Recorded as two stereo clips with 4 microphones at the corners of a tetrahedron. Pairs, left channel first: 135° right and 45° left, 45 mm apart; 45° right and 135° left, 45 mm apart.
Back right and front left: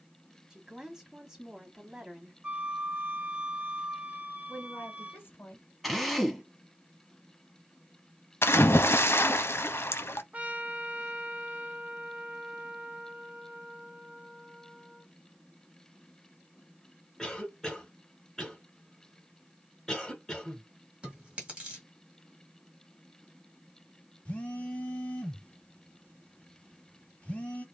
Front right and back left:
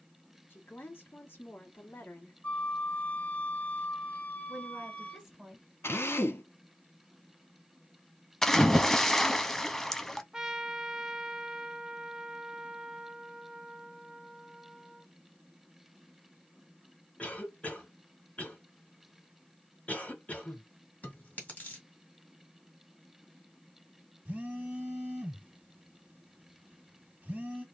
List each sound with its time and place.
0.5 s a woman speaking: 25° right, 1.6 m
2.4 s a flute: 5° right, 0.6 m
4.5 s a woman speaking: 155° right, 1.5 m
5.8 s a drill: 45° right, 1.0 m
8.4 s a splash: 125° right, 0.6 m
10.3 s a trumpet: 70° left, 0.9 m
17.2 s a cough: 55° right, 1.7 m
21.0 s chewing: 10° right, 2.0 m
24.2 s a phone buzzing: 175° left, 1.5 m